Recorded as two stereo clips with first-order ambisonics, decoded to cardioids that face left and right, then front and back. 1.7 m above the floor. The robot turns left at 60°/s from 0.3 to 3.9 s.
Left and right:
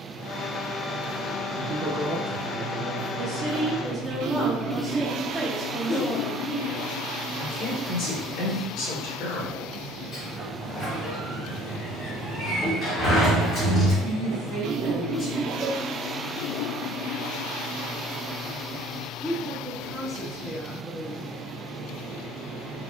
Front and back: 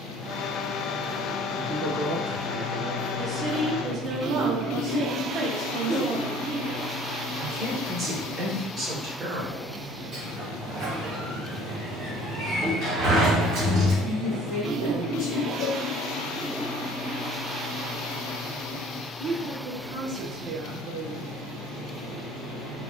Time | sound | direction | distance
1.6 | a man speaking | 110° right | 0.7 m
3.2 | a woman speaking | 115° right | 0.6 m
5.9 | a whoosh | 70° left | 0.6 m
7.4 | a woman speaking | 110° left | 1.5 m
10.1 | a sliding door | 155° left | 1.9 m
14.0 | a woman speaking | 140° left | 1.8 m
15.6 | a cowbell | 50° right | 1.1 m
19.2 | a woman speaking | 175° left | 0.7 m